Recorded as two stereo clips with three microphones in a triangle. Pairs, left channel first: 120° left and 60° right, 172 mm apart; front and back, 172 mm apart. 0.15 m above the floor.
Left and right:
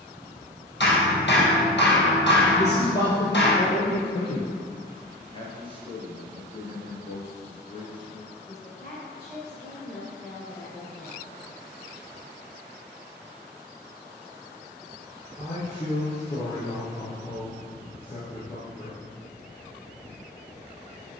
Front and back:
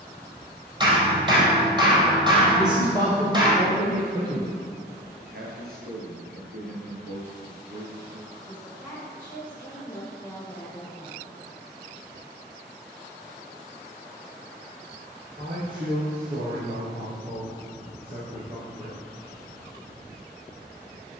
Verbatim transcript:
Esse papo aqui agora ele continua. Happy studying and giving him those encouragements. Is the cat chase him and let the dog get a good look? I feel sorry now, Uncle, said the doctor.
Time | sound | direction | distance
0.8 | hammering | 115° left | 3 m
2.6 | a man speaking | 120° left | 3 m
5.3 | a man speaking | 175° left | 3 m
8.4 | a woman speaking | 55° left | 1.9 m
15.4 | a man speaking | 165° left | 3.5 m